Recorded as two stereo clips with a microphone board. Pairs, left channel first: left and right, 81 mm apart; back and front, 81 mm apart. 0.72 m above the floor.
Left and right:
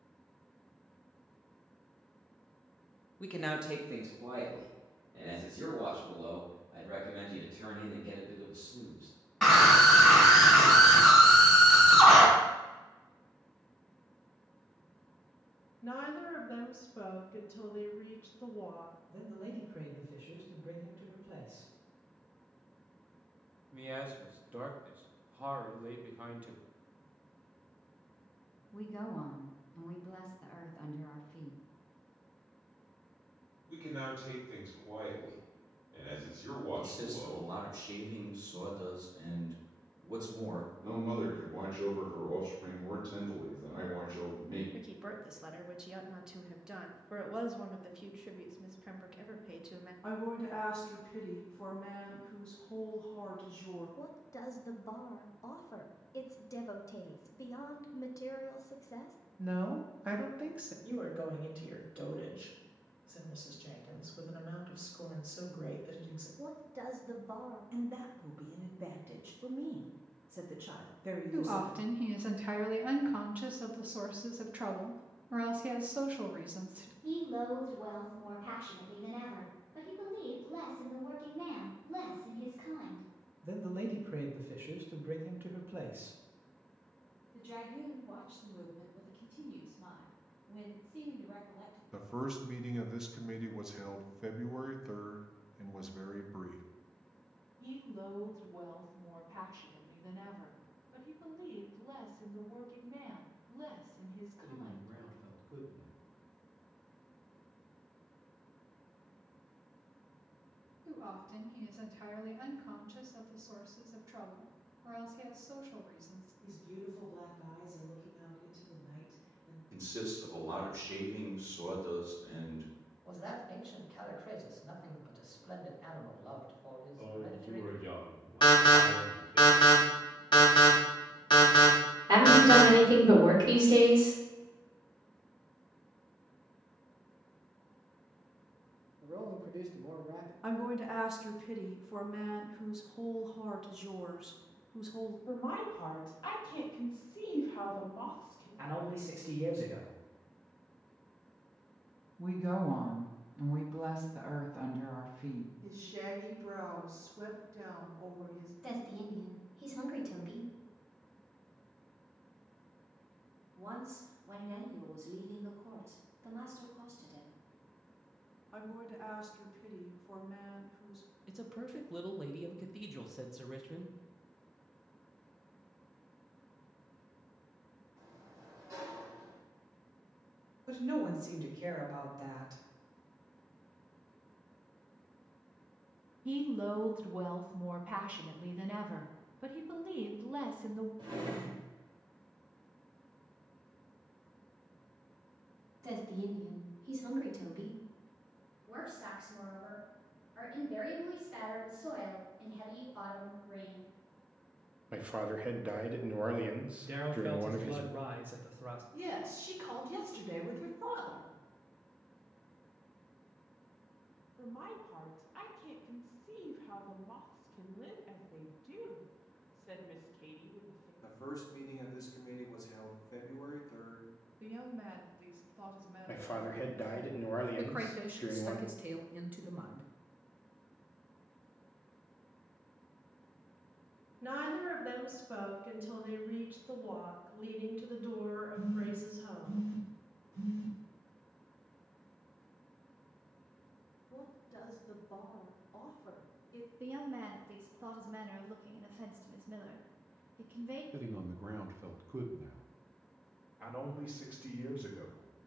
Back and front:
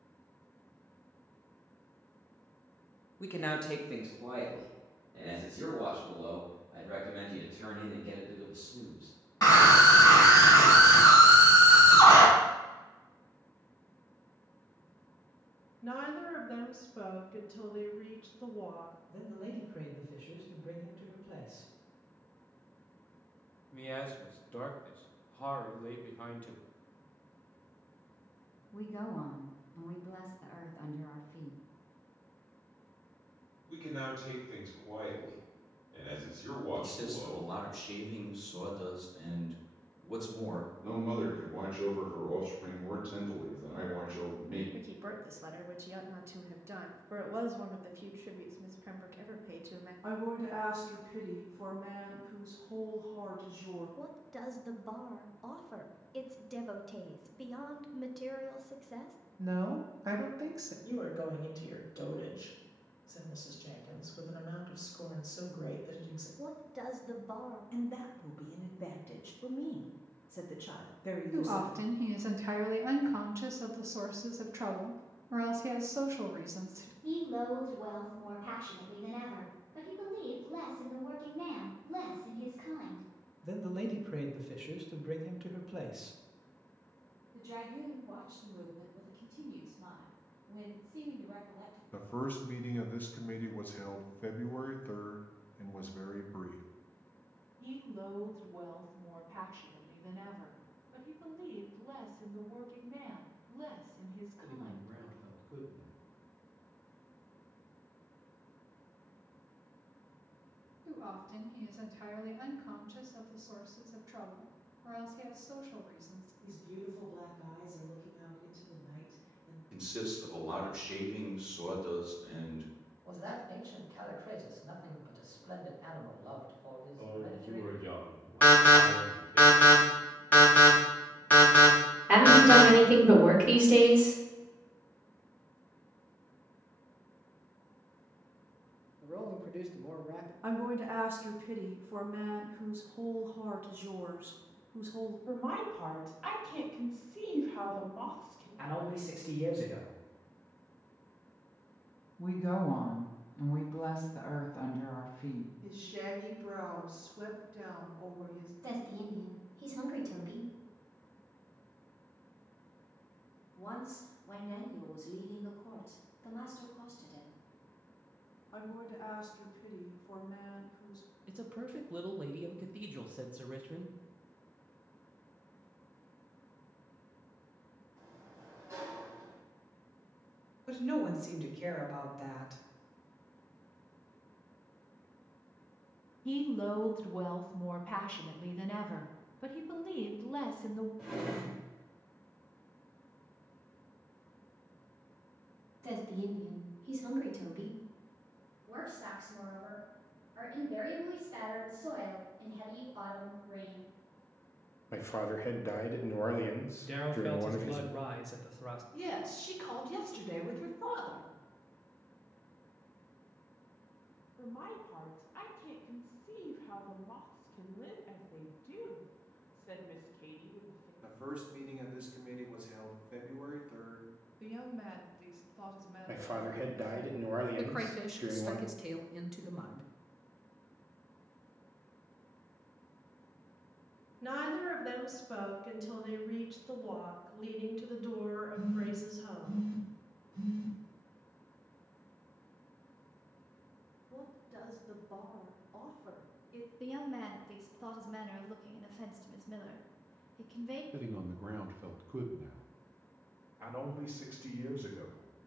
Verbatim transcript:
We can now take things quietly. And since you're watching below, I'd recommend you to turn in and get a bit of a snooze. Neither of them spoke until they reached the wall. Then the lady prayed the fishers to bring them to her place. Miasmas, darkness, horror lay behind her. We go on, and we bless the earth under our feet. We can now take things quietly. And as it's your watch consists below, of a lot of shaving, sawdust, and what's more, no mother can watch over her offspring more tenderly than I watch over me. Ricky burnt this letter, which he ought not to have done, for it was one of the few tributes Miss Pembroke ever paid to a man. I'm going to ask your pity for a man whose whole heart is yours. What does the bar offer its devotees beyond material success? No, I don't think so. You are going into your dotage, said Missus Jenkins, with an amount of scorn so great that it exi- What does the bar? And that will be an advantage for me, said the child, very lucidly. Too often he is entirely unconscious of the sources of trouble, or else he has social reasons to. He loathed wealth more passionately than ever, but he believed less in the working man, less in his kind. Then the lady prayed the fishers to bring him to her place. The dragoon watched the movement with a continued smile, when, seeming to recollect... The first meeting of this committee was held February third and was very brief. He loathed wealth more passionately than ever, but he believed less in the working man, less in his kind. Putting on brown felt good now. Too often he is entirely unconscious of the sources of trouble, or else he has social reasons. His beautiful black eyes are looking out into the night and consists of a lot of shaving, sawdust, and... Was that ancient Callicratus nothing but a splendid animal loved for his oh, hereditary... you were young. Haven't you done anything but work these days? Rolling produced a more rapid... I'm going to ask your pity for a man whose whole heart is yours. Whose whole... For my part, I can't conceive how the moths can... And only sixty years ago. We go on, and we bless the earth under our feet. His shaggy brows swept down over his... Says the Indian. He's hungry, Toby. Once, when Daniel was leaving the court, the master accosted him. I'm going to ask your pity for a man who's... It's a perfect little lady of a cathedral, said Sir Richmond. But no one seemed to care about that. He loathed wealth more passionately than ever, but he believed less in the... Says the Indian. He's hungry, Toby. Work sacks, moreover, are invariably spattered with soil in heavy autumn rain. My father had died at New Orleans. Darrow felt his blood his... rise at the thrust. Yes, she called yesterday with your father. For my part, I can't conceive how the moths can live as they do, said Miss Katie with a face. The first meeting of this committee was held February third. The young man, at least, thought his manner... My father had died at New Orleans. The crayfish stuck one... its tail into the mud. Neither of them spoke until they reached the walk leading to the door of Grace's home. What does the bar offer? It... The young man, at least, thought his manner of looking an offense to Miss Miller. It conveyed... Sitting on the ground felt good now. And only sixty years ago.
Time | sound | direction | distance
3.2 | a man speaking | 150° left | 0.6 m
9.4 | a scream | 170° left | 1.6 m
15.8 | a woman speaking | 125° left | 0.5 m
19.1 | a man speaking | 65° right | 1.2 m
23.7 | a man speaking | 135° right | 0.7 m
28.7 | a woman speaking | 160° left | 0.6 m
33.7 | a man speaking | 30° right | 2 m
36.8 | a man speaking | 90° right | 1.6 m
40.8 | a man speaking | 70° right | 1.2 m
44.7 | a woman speaking | 15° right | 0.6 m
50.0 | a woman speaking | 15° left | 1.5 m
54.0 | a woman speaking | 90° left | 0.6 m
59.4 | a woman speaking | 20° right | 0.8 m
60.8 | a woman speaking | 170° right | 1.3 m
66.4 | a woman speaking | 75° right | 0.9 m
67.7 | a woman speaking | 135° right | 0.7 m
71.3 | a woman speaking | 25° right | 0.6 m
77.0 | a woman speaking | 35° right | 1.6 m
83.4 | a man speaking | 80° right | 0.7 m
87.3 | a woman speaking | 25° right | 1.0 m
91.9 | a man speaking | 165° right | 0.5 m
97.6 | a woman speaking | 45° right | 1.4 m
104.4 | a man speaking | 50° right | 1.8 m
110.8 | a woman speaking | 45° right | 1.3 m
116.4 | a woman speaking | 15° right | 2 m
119.7 | a man speaking | 70° right | 1.4 m
123.0 | a man speaking | 10° right | 1.7 m
127.0 | a man speaking | 30° right | 1.5 m
128.4 | an alarm | 110° left | 1.1 m
132.1 | a woman speaking | 65° right | 1.7 m
139.0 | a man speaking | 80° right | 0.7 m
140.4 | a woman speaking | 10° right | 0.5 m
145.3 | a woman speaking | 85° left | 1.4 m
148.6 | a man speaking | 80° right | 0.9 m
152.2 | a woman speaking | 150° right | 0.6 m
155.6 | a woman speaking | 65° right | 1.3 m
158.6 | a woman speaking | 10° right | 1.6 m
163.6 | a woman speaking | 130° right | 0.8 m
168.5 | a woman speaking | straight behind | 0.9 m
171.3 | a man speaking | 15° right | 0.5 m
178.0 | a sliding door | 45° right | 1.6 m
180.7 | a woman speaking | 85° right | 1.2 m
186.2 | a woman speaking | 130° right | 0.5 m
191.0 | a drawer | 80° right | 1.3 m
195.8 | a woman speaking | 50° right | 1.8 m
198.7 | a woman speaking | 15° right | 1.9 m
204.9 | a man speaking | 155° right | 0.5 m
206.8 | a man speaking | 95° right | 0.6 m
208.9 | a woman speaking | 115° right | 1.2 m
214.4 | a woman speaking | 175° right | 0.6 m
221.0 | a man speaking | 70° left | 1.0 m
224.4 | a woman speaking | 75° right | 0.8 m
226.1 | a man speaking | 40° left | 0.8 m
227.6 | a woman speaking | 80° right | 0.6 m
234.2 | a woman speaking | 90° right | 1.0 m
238.5 | a phone buzzing | 35° right | 1.4 m
244.1 | a woman speaking | 70° left | 0.9 m
246.8 | a woman speaking | 90° right | 0.6 m
250.9 | a man speaking | 50° right | 0.5 m
253.6 | a man speaking | 35° right | 1.3 m